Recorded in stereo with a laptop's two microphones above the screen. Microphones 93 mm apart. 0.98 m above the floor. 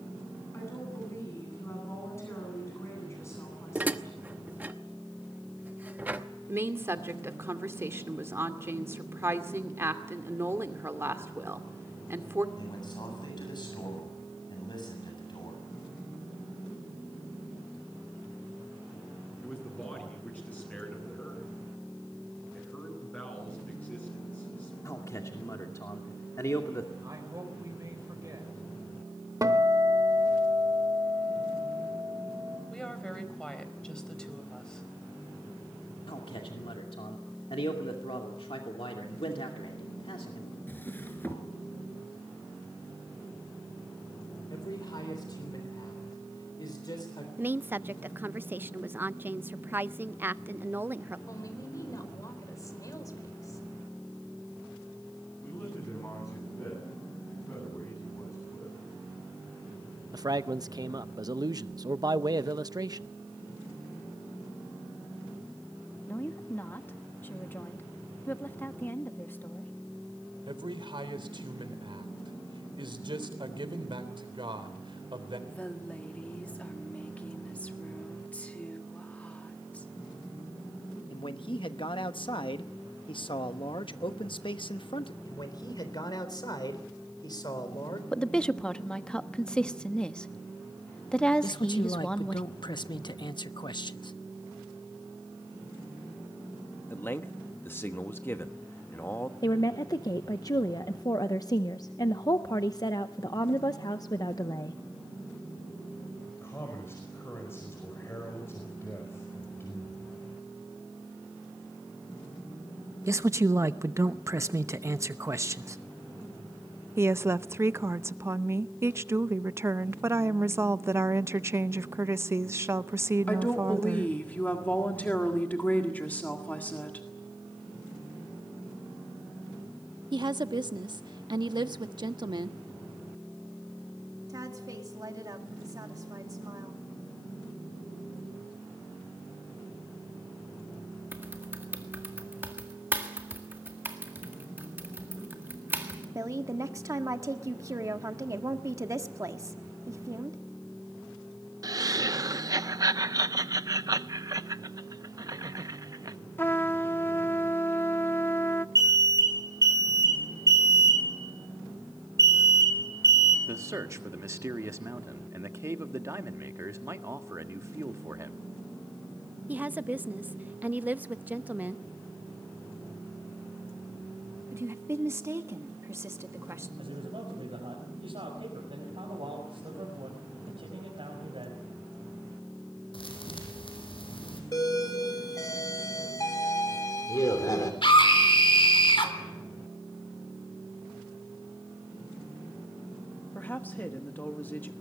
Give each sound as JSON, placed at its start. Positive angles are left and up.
{"t": 0.5, "sound": "a woman speaking", "side_deg": 30, "distance_m": 10.0}
{"t": 3.8, "sound": "dishes clattering", "side_deg": -20, "distance_m": 0.8}
{"t": 6.5, "sound": "a woman speaking", "side_deg": -30, "distance_m": 2.0}
{"t": 12.6, "sound": "a man speaking", "side_deg": 55, "distance_m": 8.0}
{"t": 19.4, "sound": "a man speaking", "side_deg": 20, "distance_m": 8.5}
{"t": 24.9, "sound": "a man speaking", "side_deg": 35, "distance_m": 2.5}
{"t": 27.0, "sound": "a man speaking", "side_deg": -35, "distance_m": 4.5}
{"t": 29.4, "sound": "a guitar", "side_deg": -40, "distance_m": 1.2}
{"t": 32.7, "sound": "a woman speaking", "side_deg": 10, "distance_m": 4.0}
{"t": 36.1, "sound": "a man speaking", "side_deg": 80, "distance_m": 2.5}
{"t": 40.7, "sound": "a drawer", "side_deg": 20, "distance_m": 3.5}
{"t": 44.5, "sound": "a man speaking", "side_deg": 50, "distance_m": 3.5}
{"t": 47.4, "sound": "a woman speaking", "side_deg": -25, "distance_m": 0.5}
{"t": 51.3, "sound": "a woman speaking", "side_deg": 40, "distance_m": 4.5}
{"t": 55.4, "sound": "a man speaking", "side_deg": 30, "distance_m": 9.5}
{"t": 60.1, "sound": "a man speaking", "side_deg": -45, "distance_m": 0.6}
{"t": 66.1, "sound": "a woman speaking", "side_deg": 25, "distance_m": 1.7}
{"t": 70.5, "sound": "a man speaking", "side_deg": -65, "distance_m": 3.5}
{"t": 75.5, "sound": "a woman speaking", "side_deg": 15, "distance_m": 1.7}
{"t": 81.1, "sound": "a man speaking", "side_deg": 65, "distance_m": 1.0}
{"t": 85.2, "sound": "a man speaking", "side_deg": 50, "distance_m": 3.5}
{"t": 88.1, "sound": "a woman speaking", "side_deg": 10, "distance_m": 1.1}
{"t": 91.4, "sound": "a man speaking", "side_deg": 55, "distance_m": 0.9}
{"t": 96.9, "sound": "a man speaking", "side_deg": 25, "distance_m": 1.0}
{"t": 99.4, "sound": "a woman speaking", "side_deg": 40, "distance_m": 0.7}
{"t": 106.3, "sound": "a man speaking", "side_deg": 30, "distance_m": 5.0}
{"t": 113.1, "sound": "a man speaking", "side_deg": -30, "distance_m": 0.9}
{"t": 117.0, "sound": "a woman speaking", "side_deg": -30, "distance_m": 0.6}
{"t": 123.3, "sound": "a woman speaking", "side_deg": 15, "distance_m": 1.7}
{"t": 130.1, "sound": "a woman speaking", "side_deg": -55, "distance_m": 1.2}
{"t": 134.3, "sound": "a woman speaking", "side_deg": -45, "distance_m": 2.5}
{"t": 141.1, "sound": "typing on a keyboard", "side_deg": -25, "distance_m": 1.9}
{"t": 146.2, "sound": "a woman speaking", "side_deg": -35, "distance_m": 1.6}
{"t": 151.6, "sound": "laughter", "side_deg": -40, "distance_m": 0.6}
{"t": 156.4, "sound": "a trumpet", "side_deg": 25, "distance_m": 0.7}
{"t": 158.8, "sound": "an alarm", "side_deg": -35, "distance_m": 4.0}
{"t": 163.5, "sound": "a man speaking", "side_deg": -30, "distance_m": 1.4}
{"t": 169.5, "sound": "a woman speaking", "side_deg": -20, "distance_m": 0.9}
{"t": 174.5, "sound": "a woman speaking", "side_deg": -30, "distance_m": 2.0}
{"t": 176.8, "sound": "a man speaking", "side_deg": -80, "distance_m": 5.0}
{"t": 182.9, "sound": "a thud", "side_deg": 70, "distance_m": 4.0}
{"t": 184.5, "sound": "a doorbell", "side_deg": 40, "distance_m": 3.5}
{"t": 187.8, "sound": "a scream", "side_deg": 65, "distance_m": 4.0}
{"t": 193.3, "sound": "a woman speaking", "side_deg": 20, "distance_m": 1.4}